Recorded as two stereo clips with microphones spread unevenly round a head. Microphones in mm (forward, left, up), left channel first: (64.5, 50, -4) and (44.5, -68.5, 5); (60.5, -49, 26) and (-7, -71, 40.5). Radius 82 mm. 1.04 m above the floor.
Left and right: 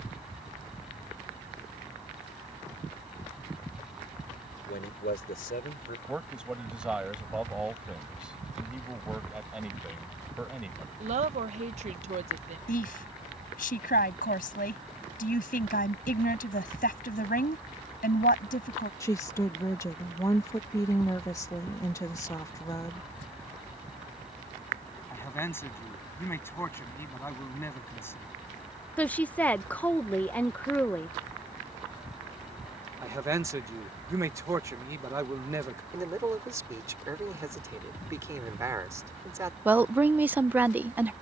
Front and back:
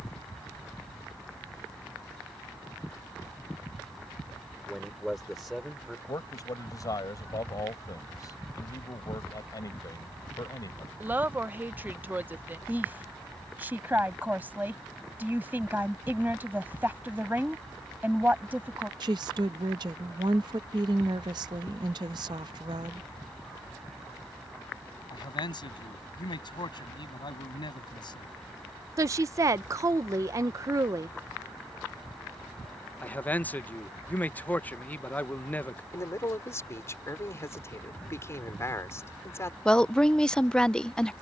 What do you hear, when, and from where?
4.7 s a man speaking: 110° left
6.1 s a man speaking: 20° right
11.0 s a woman speaking: 95° right
12.7 s a woman speaking: 120° left
19.0 s a woman speaking: 150° left
25.1 s a man speaking: 10° left
29.0 s a woman speaking: 150° left
33.0 s a man speaking: 35° right
35.9 s a man speaking: 35° right
39.6 s a woman speaking: 30° right